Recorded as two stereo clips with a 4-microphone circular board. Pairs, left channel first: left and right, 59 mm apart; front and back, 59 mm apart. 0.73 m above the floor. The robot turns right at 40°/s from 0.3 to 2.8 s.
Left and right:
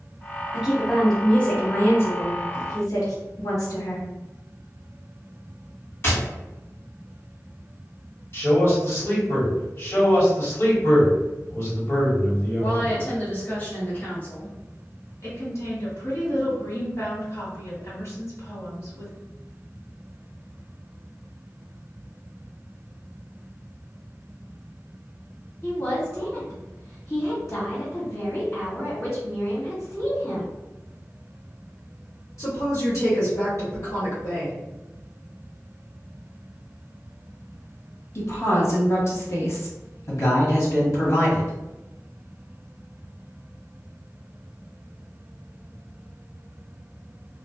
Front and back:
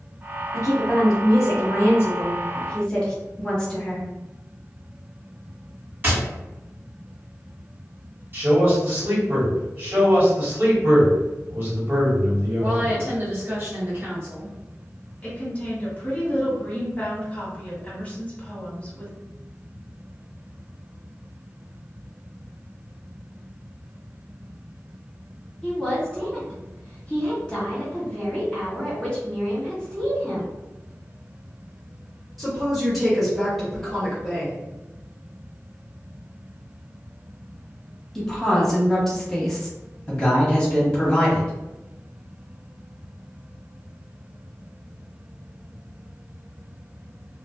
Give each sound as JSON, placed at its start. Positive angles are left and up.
{"t": 0.5, "sound": "a woman speaking", "azimuth_deg": -15, "distance_m": 1.1}
{"t": 6.0, "sound": "tapping", "azimuth_deg": 125, "distance_m": 1.7}
{"t": 8.3, "sound": "a man speaking", "azimuth_deg": 130, "distance_m": 1.6}
{"t": 12.6, "sound": "a woman speaking", "azimuth_deg": 140, "distance_m": 1.5}
{"t": 15.2, "sound": "a woman speaking", "azimuth_deg": 70, "distance_m": 1.6}
{"t": 25.6, "sound": "a woman speaking", "azimuth_deg": 75, "distance_m": 1.7}
{"t": 32.4, "sound": "a woman speaking", "azimuth_deg": 95, "distance_m": 1.5}
{"t": 38.1, "sound": "a woman speaking", "azimuth_deg": 80, "distance_m": 0.8}
{"t": 40.1, "sound": "a man speaking", "azimuth_deg": 75, "distance_m": 1.6}